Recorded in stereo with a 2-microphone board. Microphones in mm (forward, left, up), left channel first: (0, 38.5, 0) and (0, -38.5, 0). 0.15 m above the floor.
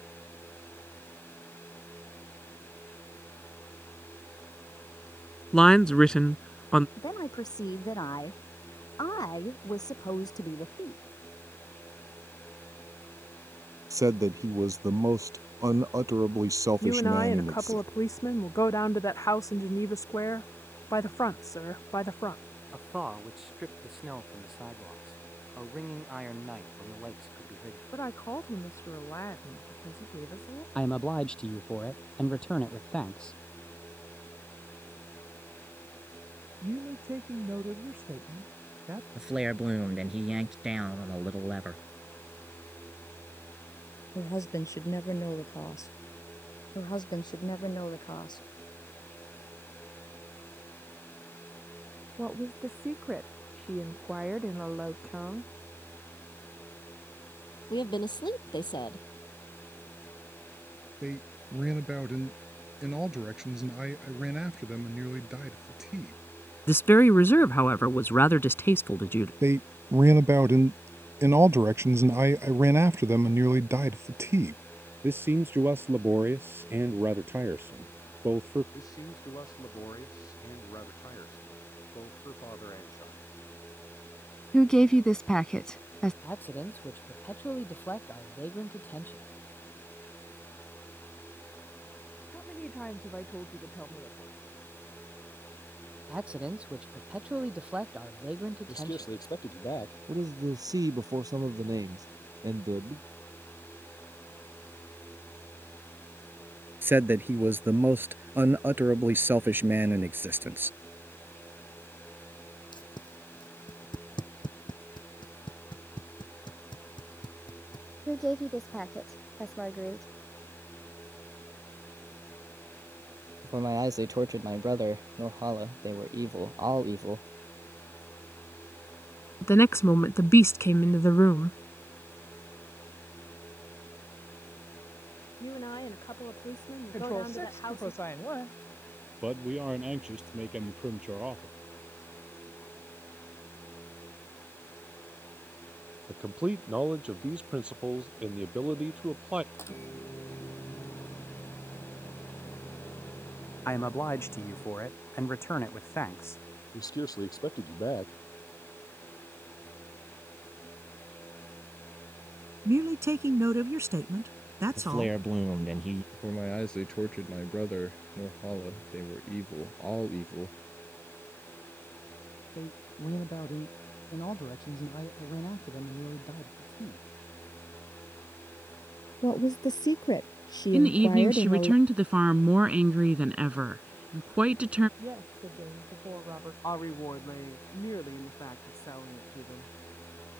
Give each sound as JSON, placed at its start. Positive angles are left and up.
{"t": 5.5, "sound": "a woman speaking", "side_deg": 10}
{"t": 7.0, "sound": "a woman speaking", "side_deg": 60}
{"t": 13.9, "sound": "a man speaking", "side_deg": -45}
{"t": 16.8, "sound": "a woman speaking", "side_deg": 45}
{"t": 22.7, "sound": "a man speaking", "side_deg": -5}
{"t": 27.9, "sound": "a woman speaking", "side_deg": 40}
{"t": 30.8, "sound": "a man speaking", "side_deg": 10}
{"t": 36.6, "sound": "a man speaking", "side_deg": -25}
{"t": 39.1, "sound": "a man speaking", "side_deg": -10}
{"t": 44.1, "sound": "a woman speaking", "side_deg": 45}
{"t": 46.8, "sound": "a woman speaking", "side_deg": 70}
{"t": 52.2, "sound": "a woman speaking", "side_deg": -5}
{"t": 57.7, "sound": "a woman speaking", "side_deg": 75}
{"t": 61.0, "sound": "a man speaking", "side_deg": -10}
{"t": 66.7, "sound": "a woman speaking", "side_deg": 30}
{"t": 69.4, "sound": "a man speaking", "side_deg": -35}
{"t": 75.0, "sound": "a man speaking", "side_deg": -30}
{"t": 78.7, "sound": "a man speaking", "side_deg": 55}
{"t": 84.5, "sound": "a woman speaking", "side_deg": 10}
{"t": 86.2, "sound": "a man speaking", "side_deg": 25}
{"t": 92.3, "sound": "a woman speaking", "side_deg": 10}
{"t": 96.1, "sound": "a man speaking", "side_deg": -15}
{"t": 98.7, "sound": "a man speaking", "side_deg": 55}
{"t": 100.1, "sound": "a man speaking", "side_deg": -55}
{"t": 106.8, "sound": "a man speaking", "side_deg": -25}
{"t": 112.7, "sound": "tape being pulled", "side_deg": 80}
{"t": 118.1, "sound": "a woman speaking", "side_deg": 0}
{"t": 123.4, "sound": "a man speaking", "side_deg": -55}
{"t": 129.4, "sound": "a woman speaking", "side_deg": 35}
{"t": 135.4, "sound": "a woman speaking", "side_deg": 65}
{"t": 136.9, "sound": "a woman speaking", "side_deg": 35}
{"t": 139.2, "sound": "a man speaking", "side_deg": -10}
{"t": 146.1, "sound": "a man speaking", "side_deg": -15}
{"t": 149.5, "sound": "a microwave", "side_deg": 35}
{"t": 153.7, "sound": "a man speaking", "side_deg": 35}
{"t": 156.7, "sound": "a man speaking", "side_deg": 55}
{"t": 162.7, "sound": "a man speaking", "side_deg": -40}
{"t": 164.8, "sound": "a man speaking", "side_deg": 0}
{"t": 166.1, "sound": "a man speaking", "side_deg": 10}
{"t": 172.6, "sound": "a man speaking", "side_deg": 70}
{"t": 179.2, "sound": "a woman speaking", "side_deg": 60}
{"t": 180.7, "sound": "a woman speaking", "side_deg": -15}
{"t": 185.0, "sound": "a woman speaking", "side_deg": -35}
{"t": 186.6, "sound": "a woman speaking", "side_deg": 55}